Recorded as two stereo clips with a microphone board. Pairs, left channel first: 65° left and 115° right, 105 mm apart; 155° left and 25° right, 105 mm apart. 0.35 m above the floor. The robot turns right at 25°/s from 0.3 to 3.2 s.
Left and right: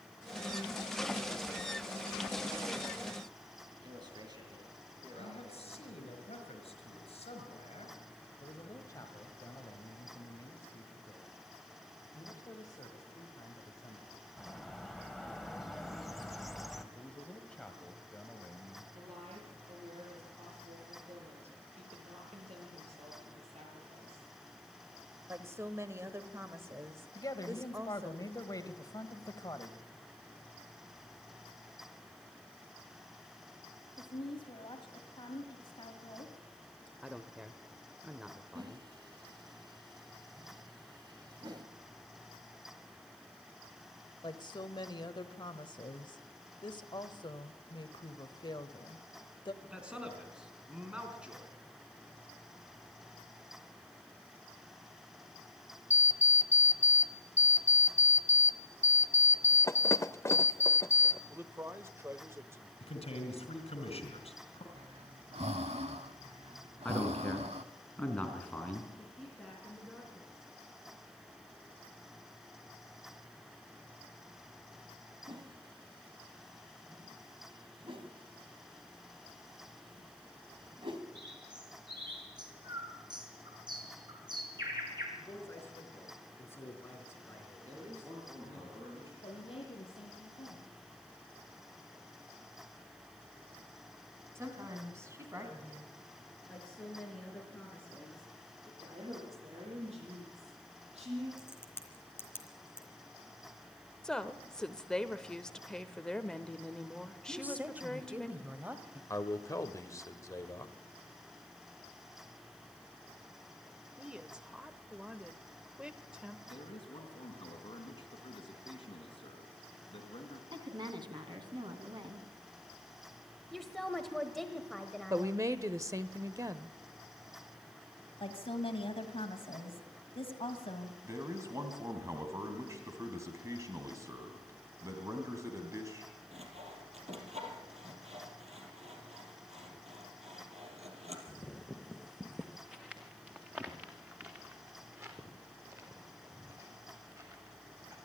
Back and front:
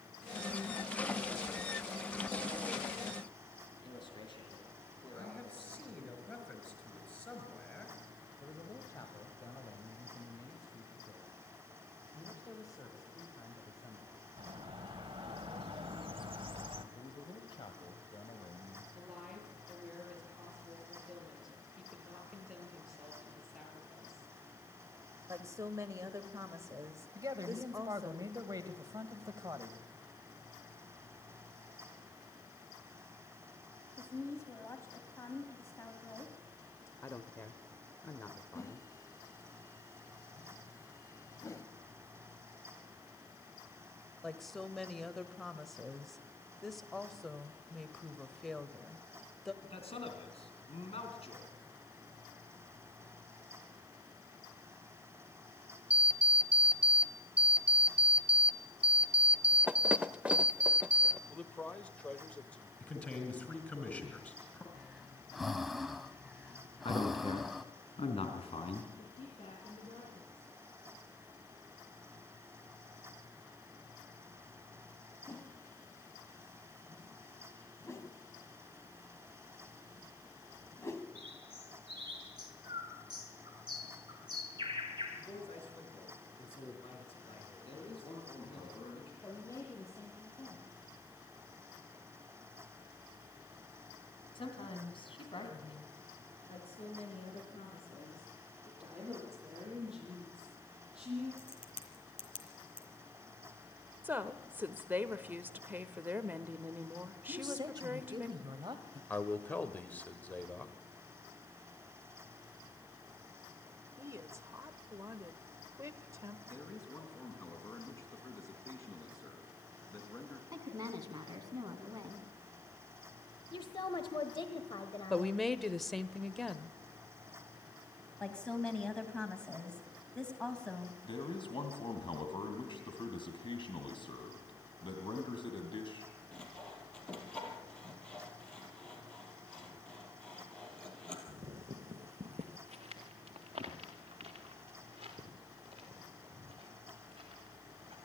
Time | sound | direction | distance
3.8 | a man speaking | 160° right | 5 m
5.1 | a man speaking | 85° left | 4.5 m
8.4 | a man speaking | 115° left | 1.8 m
14.4 | a bird | 25° right | 1.6 m
16.9 | a man speaking | 145° left | 1.4 m
18.9 | a woman speaking | 105° right | 7.5 m
25.3 | a woman speaking | 65° right | 1.4 m
27.1 | a man speaking | 25° left | 1.6 m
34.0 | a woman speaking | 95° left | 2 m
37.0 | a man speaking | 170° left | 0.9 m
38.5 | a whoosh | 150° right | 1.4 m
44.2 | a woman speaking | 70° left | 1.3 m
49.6 | a man speaking | 165° left | 4.5 m
55.9 | an alarm clock | 45° left | 0.6 m
61.3 | a man speaking | 140° right | 1.2 m
62.8 | a man speaking | 85° left | 4 m
64.7 | breathing | 110° right | 0.6 m
66.8 | a man speaking | 145° left | 3.5 m
69.0 | a woman speaking | 150° left | 3.5 m
75.3 | a whoosh | 140° right | 1.7 m
81.2 | a bird | 70° right | 5 m
85.2 | a man speaking | 135° left | 5 m
87.6 | a man speaking | 170° right | 6.5 m
89.2 | a woman speaking | 100° left | 10 m
94.3 | a woman speaking | 175° right | 3.5 m
96.5 | a woman speaking | 150° left | 6 m
98.8 | a woman speaking | 105° right | 9.5 m
101.4 | a crack | 135° left | 3 m
104.0 | a woman speaking | 5° right | 1.0 m
107.3 | a woman speaking | 45° right | 1.6 m
109.1 | a man speaking | 100° left | 1.3 m
114.0 | a woman speaking | 45° right | 1.0 m
116.5 | a man speaking | 100° left | 3.5 m
120.5 | a woman speaking | 75° right | 3 m
123.5 | a woman speaking | 155° left | 1.2 m
125.1 | a woman speaking | 115° right | 1.0 m
128.2 | a woman speaking | 80° left | 2.5 m
131.0 | a man speaking | 170° right | 3 m
136.3 | sawing | 120° right | 3.5 m
141.3 | footsteps | straight ahead | 1.4 m